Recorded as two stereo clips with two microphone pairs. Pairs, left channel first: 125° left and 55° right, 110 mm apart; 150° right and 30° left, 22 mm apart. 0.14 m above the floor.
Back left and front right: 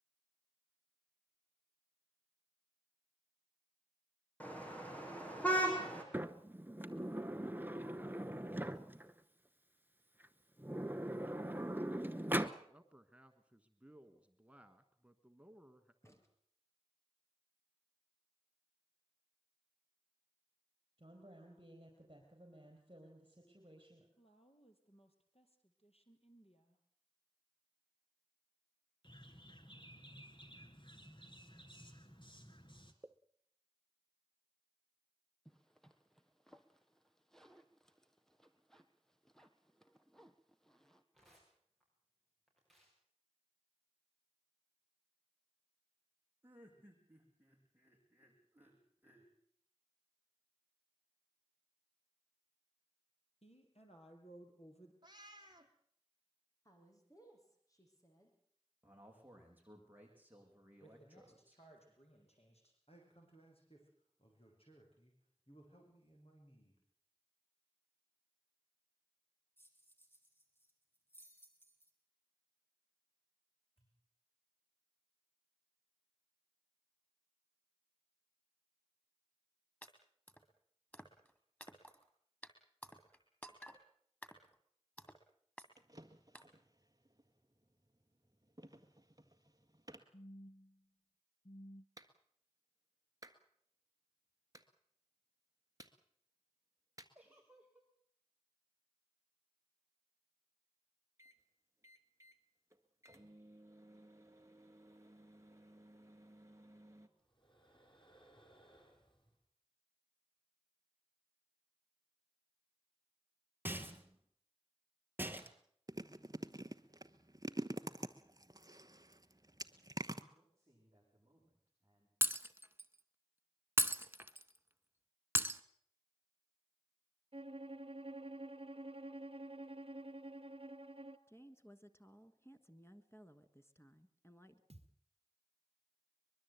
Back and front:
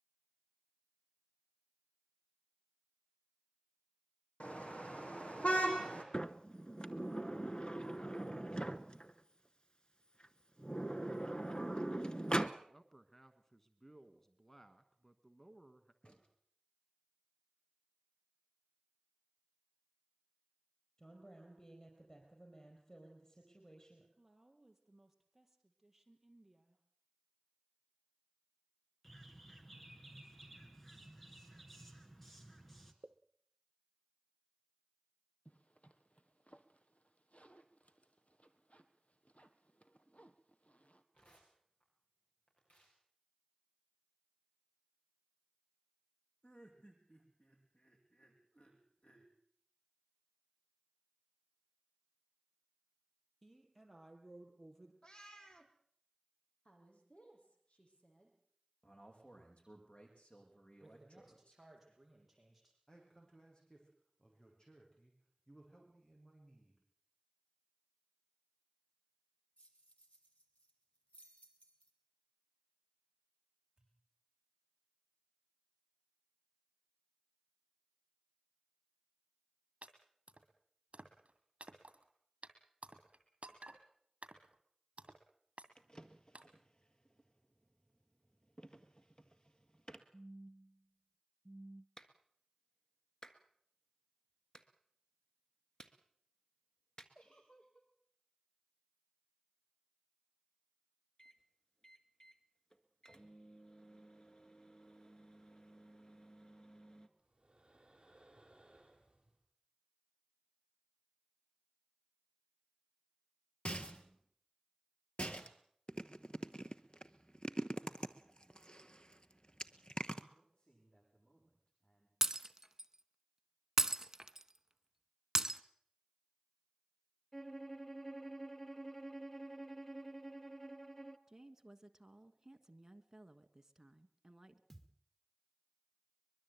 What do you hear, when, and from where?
4.4 s a car horn: 155° right, 4 m
6.1 s a sliding door: 120° right, 0.9 m
12.6 s a man speaking: 115° right, 1.2 m
16.0 s a crack: 175° right, 2.5 m
21.0 s a woman speaking: 95° right, 4.5 m
24.2 s a woman speaking: 110° left, 3.5 m
29.0 s a bird: 135° left, 2 m
33.0 s a pop: 20° left, 1.0 m
35.5 s a zipper: 150° right, 1.5 m
41.1 s tearing paper: 145° right, 7.5 m
46.4 s laughter: 125° right, 6 m
53.4 s a woman speaking: 130° left, 5 m
55.0 s a cat meowing: 100° right, 2.5 m
56.6 s a woman speaking: 175° right, 6 m
58.8 s a man speaking: 130° right, 7 m
60.8 s a man speaking: 115° left, 6.5 m
62.9 s a man speaking: 155° left, 8.5 m
69.6 s keys jangling: 165° right, 3.5 m
73.8 s a pop: 95° left, 7.5 m
79.8 s chopping: 50° left, 2 m
85.8 s a drawer: 105° right, 1.6 m
90.1 s a phone buzzing: 115° left, 0.6 m
92.0 s a clap: 100° right, 1.5 m
97.2 s a giggle: 130° right, 5 m
101.2 s a microwave: 110° right, 1.8 m
107.2 s breathing: 85° left, 5 m
113.7 s a rattle: 125° right, 1.6 m
115.9 s chewing: 105° right, 1.0 m
120.3 s a man speaking: 120° right, 9.5 m
122.2 s breaking glass: 10° right, 0.7 m
127.3 s a violin: 80° right, 0.9 m
131.3 s a woman speaking: 85° left, 1.3 m
134.7 s a thud: 75° right, 1.5 m